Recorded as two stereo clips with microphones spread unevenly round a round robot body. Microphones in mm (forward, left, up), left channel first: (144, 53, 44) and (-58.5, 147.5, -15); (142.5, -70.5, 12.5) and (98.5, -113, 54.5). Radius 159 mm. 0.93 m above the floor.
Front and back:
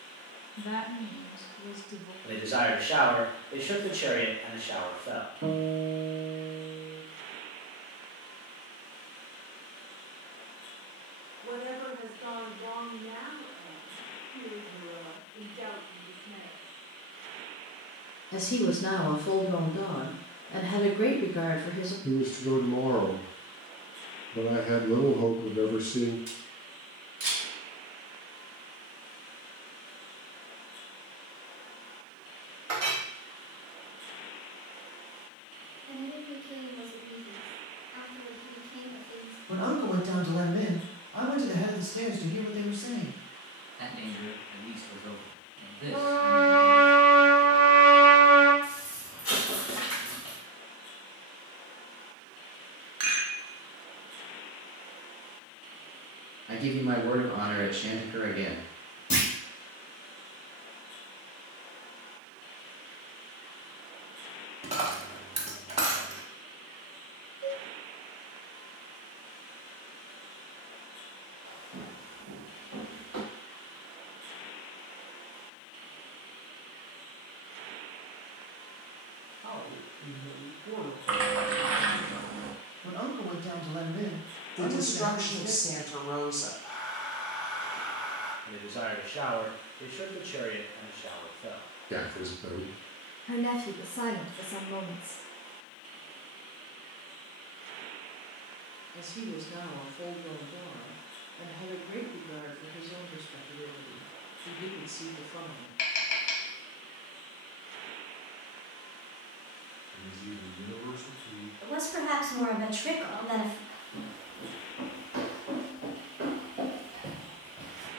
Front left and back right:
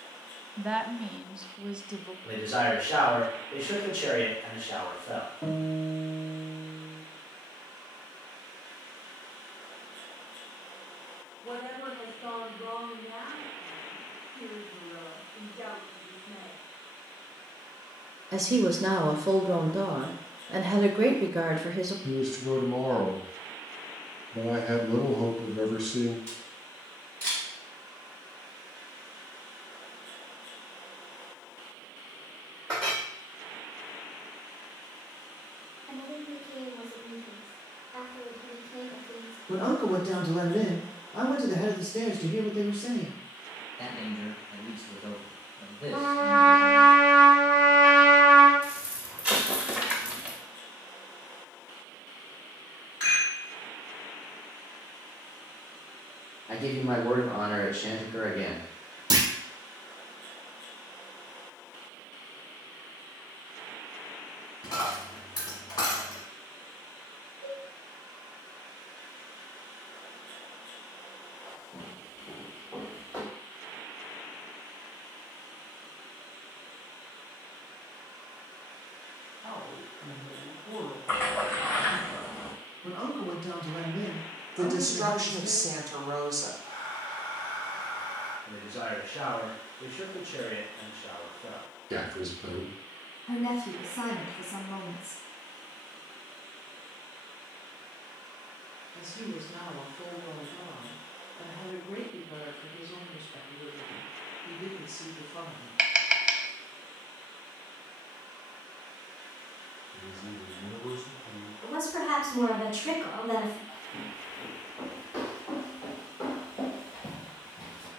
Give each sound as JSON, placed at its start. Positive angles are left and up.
{"t": 0.6, "sound": "a woman speaking", "azimuth_deg": -35, "distance_m": 0.6}
{"t": 2.2, "sound": "a man speaking", "azimuth_deg": 125, "distance_m": 1.8}
{"t": 5.4, "sound": "a guitar", "azimuth_deg": 145, "distance_m": 1.4}
{"t": 11.4, "sound": "a woman speaking", "azimuth_deg": 115, "distance_m": 1.5}
{"t": 18.3, "sound": "a woman speaking", "azimuth_deg": -70, "distance_m": 0.6}
{"t": 22.0, "sound": "a man speaking", "azimuth_deg": 20, "distance_m": 0.8}
{"t": 26.3, "sound": "a camera shutter", "azimuth_deg": 150, "distance_m": 1.8}
{"t": 32.7, "sound": "a clink", "azimuth_deg": -175, "distance_m": 0.8}
{"t": 35.9, "sound": "a woman speaking", "azimuth_deg": 130, "distance_m": 1.7}
{"t": 39.5, "sound": "a man speaking", "azimuth_deg": -170, "distance_m": 1.8}
{"t": 43.8, "sound": "a man speaking", "azimuth_deg": 160, "distance_m": 1.8}
{"t": 45.9, "sound": "a trumpet", "azimuth_deg": -165, "distance_m": 1.5}
{"t": 48.6, "sound": "an explosion", "azimuth_deg": -90, "distance_m": 0.7}
{"t": 53.0, "sound": "a rattle", "azimuth_deg": 155, "distance_m": 0.8}
{"t": 56.5, "sound": "a man speaking", "azimuth_deg": 160, "distance_m": 1.1}
{"t": 59.1, "sound": "a clunk", "azimuth_deg": -95, "distance_m": 0.6}
{"t": 64.6, "sound": "a dropped coin", "azimuth_deg": 90, "distance_m": 1.1}
{"t": 67.4, "sound": "a cowbell", "azimuth_deg": -165, "distance_m": 0.5}
{"t": 71.5, "sound": "footsteps", "azimuth_deg": 130, "distance_m": 1.1}
{"t": 79.4, "sound": "a man speaking", "azimuth_deg": 160, "distance_m": 0.7}
{"t": 81.1, "sound": "a splash", "azimuth_deg": 130, "distance_m": 0.8}
{"t": 82.8, "sound": "a man speaking", "azimuth_deg": -155, "distance_m": 1.2}
{"t": 84.6, "sound": "a woman speaking", "azimuth_deg": -120, "distance_m": 0.7}
{"t": 86.6, "sound": "breathing", "azimuth_deg": 55, "distance_m": 1.3}
{"t": 88.5, "sound": "a man speaking", "azimuth_deg": 55, "distance_m": 1.4}
{"t": 91.9, "sound": "a man speaking", "azimuth_deg": -165, "distance_m": 0.6}
{"t": 93.3, "sound": "a woman speaking", "azimuth_deg": 30, "distance_m": 0.8}
{"t": 98.9, "sound": "a woman speaking", "azimuth_deg": 130, "distance_m": 1.3}
{"t": 105.8, "sound": "tapping", "azimuth_deg": -50, "distance_m": 0.5}
{"t": 109.9, "sound": "a man speaking", "azimuth_deg": 100, "distance_m": 1.2}
{"t": 111.6, "sound": "a woman speaking", "azimuth_deg": 125, "distance_m": 1.8}
{"t": 113.7, "sound": "footsteps", "azimuth_deg": 175, "distance_m": 2.0}